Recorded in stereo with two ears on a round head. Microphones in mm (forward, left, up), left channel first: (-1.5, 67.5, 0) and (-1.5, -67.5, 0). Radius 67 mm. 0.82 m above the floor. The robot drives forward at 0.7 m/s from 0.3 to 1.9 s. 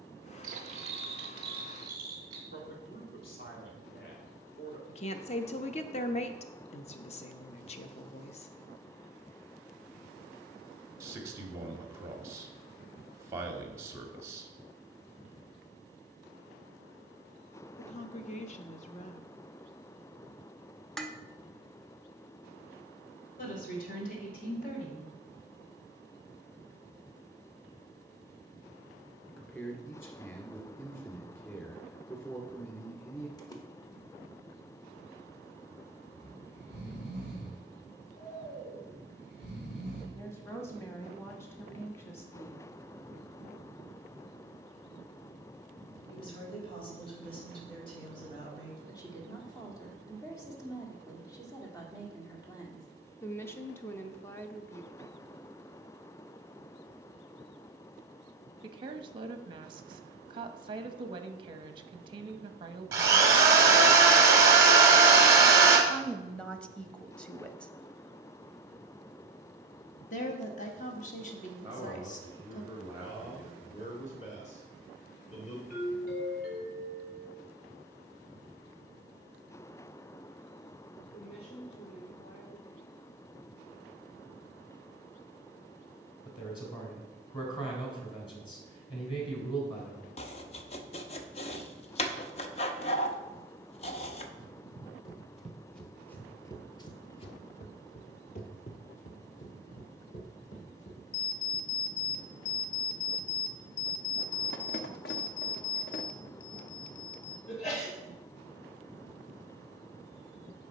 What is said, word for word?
Can't say till we get there, mate, answered the sailor in a cheerful voice. sixty-one across. Filing service. The congregation is ready. Let us return to eighteen thirty. Prepared each man with infinite care before permitting any Nurse Rosemary watched him anxiously. It was hardly possible to listen to their tales of outrage, but she did not falter, and very systematically she set about making her plans. The mission to an implied rebuke. The carriage load of masks caught sight of the wedding carriage containing the bridal party. I am not equal to it. There, let that conversation be concise. Ah, where was Bess? The little... But there is a party who are crying out for vengeance, and he may be ruled by them.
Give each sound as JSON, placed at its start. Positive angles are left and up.
{"t": 0.4, "sound": "cutlery clinking", "side_deg": -55, "distance_m": 0.9}
{"t": 2.5, "sound": "a man speaking", "side_deg": 70, "distance_m": 2.5}
{"t": 4.9, "sound": "a woman speaking", "side_deg": 45, "distance_m": 0.6}
{"t": 11.0, "sound": "a man speaking", "side_deg": -20, "distance_m": 1.5}
{"t": 17.8, "sound": "a woman speaking", "side_deg": 50, "distance_m": 0.8}
{"t": 21.0, "sound": "dishes clattering", "side_deg": 5, "distance_m": 0.7}
{"t": 23.4, "sound": "a woman speaking", "side_deg": 60, "distance_m": 2.5}
{"t": 29.3, "sound": "a man speaking", "side_deg": 15, "distance_m": 1.8}
{"t": 33.4, "sound": "a splash", "side_deg": 25, "distance_m": 1.0}
{"t": 36.1, "sound": "snoring", "side_deg": 50, "distance_m": 4.0}
{"t": 40.1, "sound": "a woman speaking", "side_deg": 20, "distance_m": 1.3}
{"t": 46.1, "sound": "a woman speaking", "side_deg": 40, "distance_m": 4.0}
{"t": 48.9, "sound": "a woman speaking", "side_deg": 25, "distance_m": 1.7}
{"t": 53.2, "sound": "a woman speaking", "side_deg": 15, "distance_m": 0.6}
{"t": 58.6, "sound": "a woman speaking", "side_deg": -30, "distance_m": 0.8}
{"t": 62.9, "sound": "a drill", "side_deg": -20, "distance_m": 1.4}
{"t": 65.9, "sound": "a woman speaking", "side_deg": 5, "distance_m": 0.7}
{"t": 70.1, "sound": "a woman speaking", "side_deg": 55, "distance_m": 1.4}
{"t": 71.6, "sound": "a man speaking", "side_deg": -10, "distance_m": 3.5}
{"t": 73.0, "sound": "a man speaking", "side_deg": 45, "distance_m": 3.0}
{"t": 75.7, "sound": "a doorbell", "side_deg": 60, "distance_m": 2.5}
{"t": 81.1, "sound": "a woman speaking", "side_deg": 75, "distance_m": 2.5}
{"t": 86.2, "sound": "a man speaking", "side_deg": 30, "distance_m": 2.5}
{"t": 90.2, "sound": "chopping", "side_deg": 45, "distance_m": 0.7}
{"t": 94.4, "sound": "running footsteps", "side_deg": -10, "distance_m": 1.8}
{"t": 101.1, "sound": "an alarm clock", "side_deg": 70, "distance_m": 0.6}
{"t": 107.5, "sound": "a sneeze", "side_deg": 50, "distance_m": 4.5}